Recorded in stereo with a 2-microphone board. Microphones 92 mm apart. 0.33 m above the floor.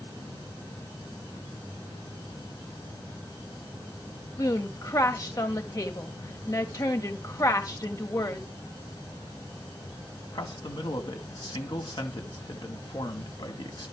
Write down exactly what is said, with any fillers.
spoon crashed on the table, and I turned and crashed into words. Past the middle of it, a single sentence had been formed by the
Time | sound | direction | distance
4.4 | a woman speaking | 35° left (ahead or behind) | 1.8 m
10.3 | a man speaking | 55° left (ahead or behind) | 2.5 m